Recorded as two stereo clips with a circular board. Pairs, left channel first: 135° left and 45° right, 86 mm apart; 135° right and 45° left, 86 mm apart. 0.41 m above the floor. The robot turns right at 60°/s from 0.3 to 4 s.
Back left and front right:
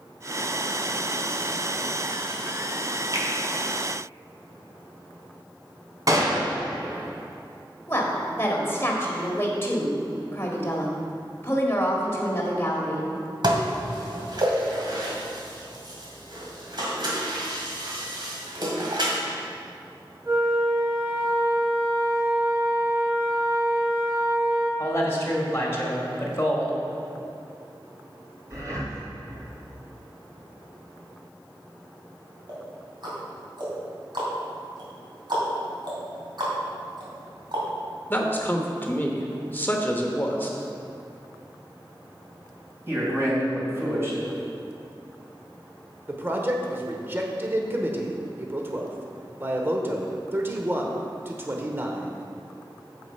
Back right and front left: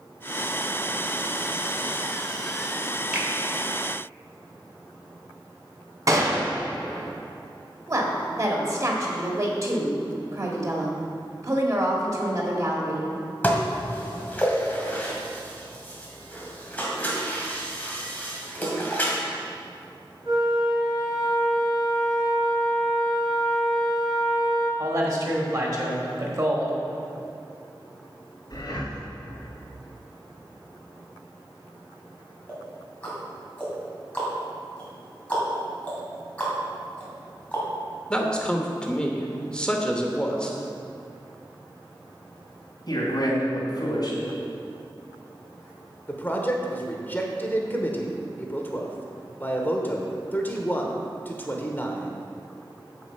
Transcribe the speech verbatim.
Well, that old statue will wait too, cried Adela, pulling her off into another gallery. All that is true, replied Joe, but gold. That was comfort to me, such as it was. Here, granted, but foolish. The project was rejected in committee, April twelfth, by a vote of thirty-one to twenty-nine.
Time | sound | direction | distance
3.1 | a finger snap | 35° right | 1.7 m
6.1 | a gunshot | straight ahead | 1.6 m
7.9 | a woman speaking | 80° left | 1.6 m
13.4 | dishes clattering | 65° right | 1.8 m
20.2 | a flute | 10° left | 3 m
24.8 | a man speaking | 80° left | 1.8 m
28.5 | breathing | 95° right | 3 m
32.5 | ticking | 60° right | 3 m
38.1 | a man speaking | 160° left | 0.9 m
42.9 | a man speaking | 105° right | 3 m
46.1 | a man speaking | 90° right | 0.9 m